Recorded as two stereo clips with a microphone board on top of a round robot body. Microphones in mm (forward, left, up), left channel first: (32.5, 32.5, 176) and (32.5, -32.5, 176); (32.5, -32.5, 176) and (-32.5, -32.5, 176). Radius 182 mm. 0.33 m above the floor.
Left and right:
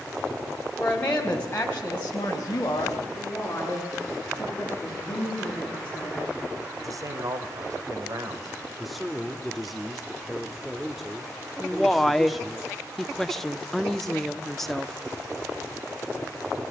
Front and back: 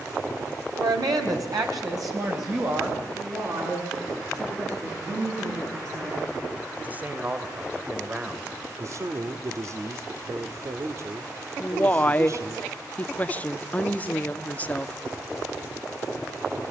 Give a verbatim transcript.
For a man that's actually as smart as you are, why do you saying all going around? Pursuing the disease they fell into. Why? He questioned uneasily of himself.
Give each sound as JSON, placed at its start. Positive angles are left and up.
{"t": 0.8, "sound": "a woman speaking", "azimuth_deg": 160, "distance_m": 3.0}
{"t": 3.1, "sound": "a woman speaking", "azimuth_deg": 150, "distance_m": 6.5}
{"t": 6.8, "sound": "a man speaking", "azimuth_deg": -115, "distance_m": 2.5}
{"t": 8.8, "sound": "a man speaking", "azimuth_deg": 180, "distance_m": 1.7}
{"t": 11.6, "sound": "a woman speaking", "azimuth_deg": 10, "distance_m": 1.4}